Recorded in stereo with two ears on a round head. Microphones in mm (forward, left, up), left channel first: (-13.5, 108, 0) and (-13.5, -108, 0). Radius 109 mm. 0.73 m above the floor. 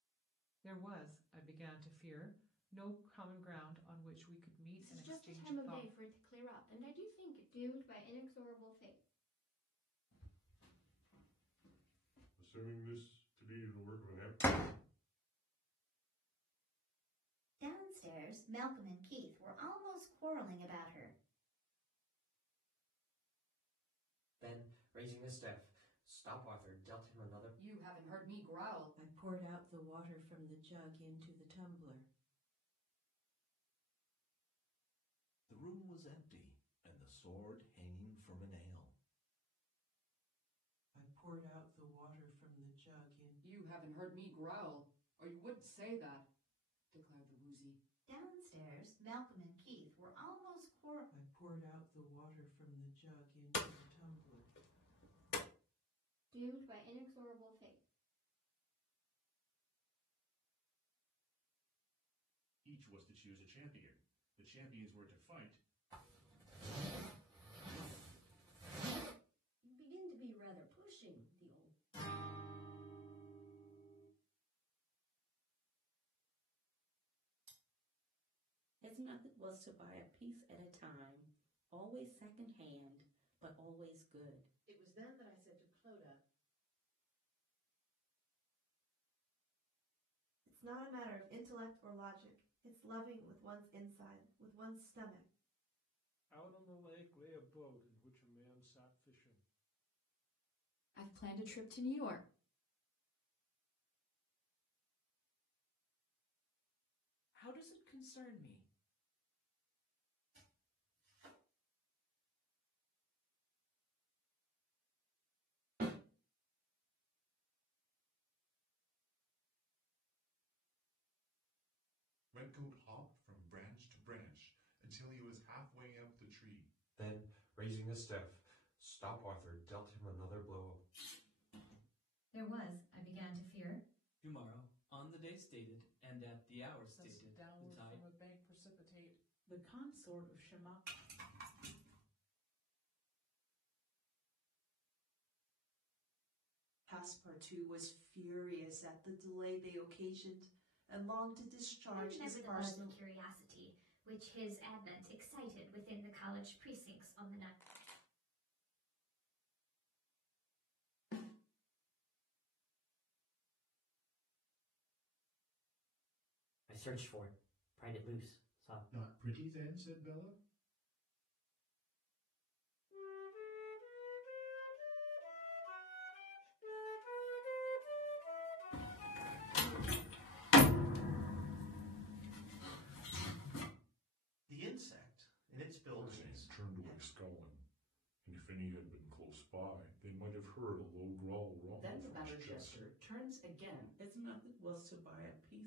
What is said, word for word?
There was, I began to fear, no common ground on which we could meet and exchange thought. It's just a time of day for it to clear up, and I do think it's doomed by inexorable fate. Assuming this to be the work of an actor. Downstairs, Malcolm and Keith were almost quarreling about her. Then, raising the staff, Stopwather dealt him another. You haven't heard me growl. I poured out the water from the jug into the tumbler. The room was empty, and the sword hanging from a nail. I poured out the water from the jug in... You haven't heard me growl, or you wouldn't say that, declared the woozy. Downstairs, Malcolm and Keith were almost quarreling. I poured out the water from the jug into the tumbler. Doomed by inexorable fate. Each was to choose a champion. The champions were to fight. You begin to be rather pushing, the old... His method was to buy a piece at a time, always second hand, but always good. It was then that I said to Clodagh, it's not a matter of intellect or logic. It's loving with one's inside, with one's stomach. Out on the lake lay a boat in which a man sat fishing. I've planned a trip to New York. How does it concern me? Redcoat hopped from branch to branch until he was halfway up the tree. Then, raising the staff, Stopwather dealt him another blow. There was, I began to fear. Tomorrow, on the day stated, and at the hour stated, the tide from a bank precipitate. The consort of Shamak. Passepartout was furious at the delay they occasioned, and longed to discharge his arsenal of curiosity, which his advent excited within the college precincts on the night. I searched for it, pried it loose, saw. Not pretty then, said Bella. The insect, in its buildings, turned away scowling, and if any had been close by, they might have heard a low growl rumble. Then the battered jester turns again. His method was to buy a piece.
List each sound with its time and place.
0.6 s a woman speaking: centre (ahead or behind), 0.6 m
4.8 s a woman speaking: 55° left (ahead or behind), 1.3 m
7.5 s a woman speaking: 45° left (ahead or behind), 1.1 m
10.1 s footsteps: 55° left (ahead or behind), 1.8 m; by 12.3 s 40° left (ahead or behind), 0.9 m
12.4 s a man speaking: 55° left (ahead or behind), 1.4 m
14.4 s a door slam: 10° left (ahead or behind), 0.5 m
17.6 s a woman speaking: 35° right (ahead or behind), 0.9 m
24.4 s a man speaking: 40° right (ahead or behind), 1.4 m
27.6 s a woman speaking: 50° right (ahead or behind), 1.2 m
29.0 s a woman speaking: 25° right (ahead or behind), 0.8 m
35.5 s a man speaking: 35° left (ahead or behind), 0.6 m
40.9 s a woman speaking: 30° right (ahead or behind), 2 m
43.4 s a woman speaking: 45° right (ahead or behind), 2 m
48.1 s a woman speaking: 45° right (ahead or behind), 1.8 m
51.1 s a woman speaking: 40° left (ahead or behind), 0.9 m
53.5 s hammering: 50° left (ahead or behind), 0.7 m
56.3 s a woman speaking: 20° right (ahead or behind), 0.7 m
62.6 s a man speaking: 25° right (ahead or behind), 1.0 m
65.9 s a zipper: 15° right (ahead or behind), 1.0 m
69.6 s a woman speaking: 40° right (ahead or behind), 2 m
71.9 s a guitar: 20° left (ahead or behind), 1.1 m
77.5 s cutlery clinking: 30° right (ahead or behind), 1.6 m
78.8 s a woman speaking: 30° right (ahead or behind), 0.6 m
84.7 s a woman speaking: 40° right (ahead or behind), 1.7 m
90.5 s a woman speaking: 50° right (ahead or behind), 1.2 m
96.3 s a man speaking: 10° left (ahead or behind), 0.5 m
101.0 s a woman speaking: 45° left (ahead or behind), 0.6 m
107.3 s a man speaking: 45° left (ahead or behind), 0.7 m
110.3 s chopping: 50° right (ahead or behind), 2 m
115.8 s a snare drum: 40° right (ahead or behind), 1.7 m
122.3 s a man speaking: 45° right (ahead or behind), 1.0 m
127.0 s a man speaking: 10° left (ahead or behind), 1.3 m
130.9 s a squeak: 50° left (ahead or behind), 1.7 m
132.3 s a woman speaking: 60° left (ahead or behind), 1.9 m
134.2 s a man speaking: 30° left (ahead or behind), 0.9 m
137.0 s a woman speaking: 15° left (ahead or behind), 0.9 m
139.5 s a woman speaking: 5° right (ahead or behind), 1.2 m
140.9 s a rattle: 40° right (ahead or behind), 0.8 m
146.9 s a woman speaking: 50° right (ahead or behind), 1.1 m
151.9 s a woman speaking: 55° right (ahead or behind), 1.3 m
157.6 s a pop: 10° left (ahead or behind), 0.5 m
161.1 s a snare drum: 45° left (ahead or behind), 0.8 m
166.7 s a man speaking: 30° left (ahead or behind), 0.8 m
168.9 s a man speaking: 30° right (ahead or behind), 2.5 m
172.9 s a flute: 30° left (ahead or behind), 0.7 m
176.6 s a flute: 30° left (ahead or behind), 0.5 m
178.7 s a door slam: 55° left (ahead or behind), 0.7 m
184.5 s a man speaking: 55° right (ahead or behind), 1.1 m
185.9 s a man speaking: 50° right (ahead or behind), 0.9 m
191.8 s a woman speaking: 30° right (ahead or behind), 2.0 m
194.0 s a woman speaking: 40° right (ahead or behind), 1.1 m